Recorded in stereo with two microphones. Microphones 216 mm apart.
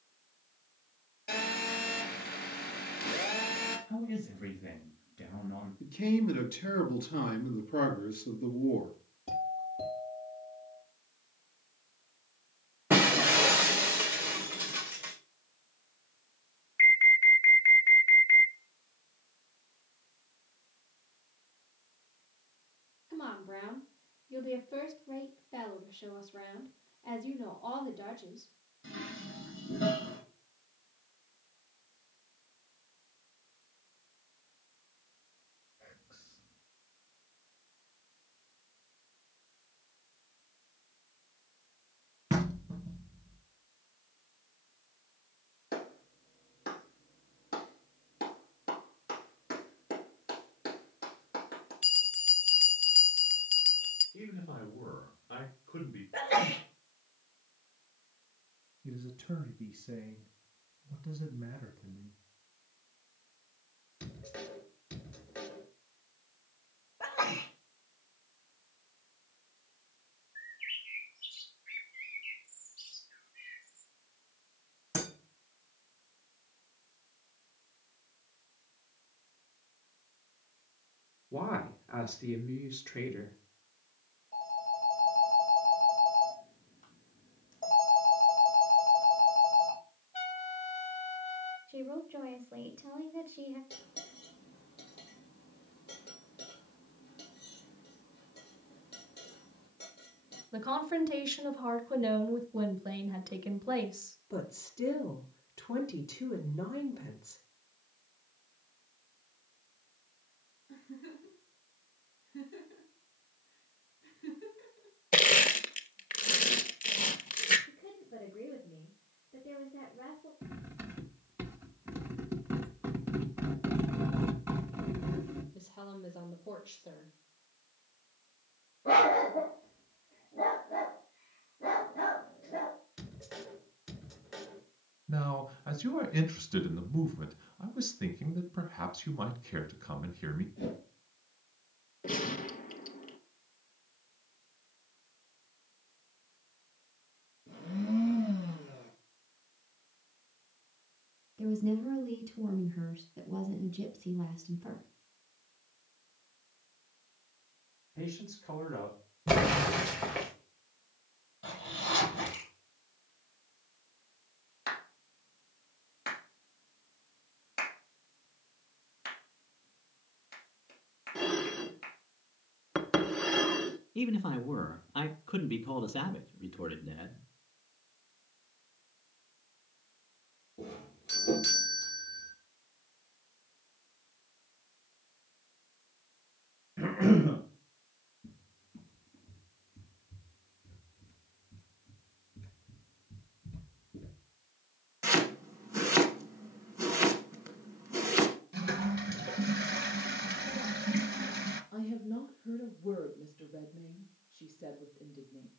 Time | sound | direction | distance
1.3 | a phone buzzing | 50° left (ahead or behind) | 3 m
3.9 | a man speaking | 65° left (ahead or behind) | 3 m
5.8 | a man speaking | 50° left (ahead or behind) | 2 m
9.3 | a doorbell | 35° left (ahead or behind) | 6.5 m
12.9 | breaking glass | 10° right (ahead or behind) | 2 m
16.8 | an alarm | 15° left (ahead or behind) | 1.1 m
23.1 | a woman speaking | 15° left (ahead or behind) | 3.5 m
28.8 | dishes clattering | 75° left (ahead or behind) | 4 m
35.8 | whispering | 15° left (ahead or behind) | 5.5 m
42.3 | knocking | 15° right (ahead or behind) | 3.5 m
45.7 | a clap | 50° left (ahead or behind) | 4 m
51.8 | a bell | 35° left (ahead or behind) | 0.7 m
54.1 | a man speaking | 60° left (ahead or behind) | 4.5 m
56.1 | a sneeze | 60° left (ahead or behind) | 2.5 m
58.8 | a man speaking | 25° right (ahead or behind) | 1.3 m
64.0 | a man speaking | 5° left (ahead or behind) | 1.8 m
67.0 | a sneeze | 15° left (ahead or behind) | 1.5 m
70.3 | a bird | 45° left (ahead or behind) | 1.6 m
74.9 | breaking glass | 15° right (ahead or behind) | 3.5 m
81.3 | a woman speaking | 10° left (ahead or behind) | 2.5 m
84.3 | a phone ringing | 40° left (ahead or behind) | 3.5 m
90.1 | a trumpet | 30° left (ahead or behind) | 1.3 m
91.7 | a woman speaking | 10° right (ahead or behind) | 2.5 m
93.7 | cutlery clinking | 55° left (ahead or behind) | 3 m
100.5 | a woman speaking | 20° right (ahead or behind) | 1.6 m
104.3 | a woman speaking | 15° left (ahead or behind) | 3 m
110.7 | a giggle | 65° left (ahead or behind) | 3.5 m
115.1 | crushing | 40° left (ahead or behind) | 0.8 m
117.7 | a woman speaking | 60° left (ahead or behind) | 2.5 m
120.4 | cutlery clinking | 10° right (ahead or behind) | 0.8 m
125.5 | a woman speaking | 20° left (ahead or behind) | 4 m
128.8 | a dog barking | 45° left (ahead or behind) | 6 m
133.0 | a man speaking | centre (ahead or behind) | 1.8 m
135.1 | a man speaking | 20° right (ahead or behind) | 1.6 m
140.6 | a whoosh | 65° left (ahead or behind) | 3 m
142.0 | a gunshot | 40° left (ahead or behind) | 0.7 m
147.5 | a blender | 65° left (ahead or behind) | 3 m
151.4 | a woman speaking | 15° right (ahead or behind) | 3.5 m
157.9 | a man speaking | 15° left (ahead or behind) | 5.5 m
159.3 | an explosion | centre (ahead or behind) | 4 m
161.4 | a zipper | 70° left (ahead or behind) | 5.5 m
164.7 | a clap | 50° left (ahead or behind) | 3.5 m
171.2 | dishes clattering | 5° left (ahead or behind) | 0.9 m
173.9 | a man speaking | 30° left (ahead or behind) | 1.1 m
180.6 | a doorbell | 55° left (ahead or behind) | 5.5 m
186.8 | a cough | 15° right (ahead or behind) | 2.0 m
188.2 | a cupboard door | 55° left (ahead or behind) | 2.5 m
195.0 | chopping | 15° right (ahead or behind) | 2 m
198.5 | a toilet flushing | 55° right (ahead or behind) | 0.8 m
201.7 | a woman speaking | 45° left (ahead or behind) | 4.5 m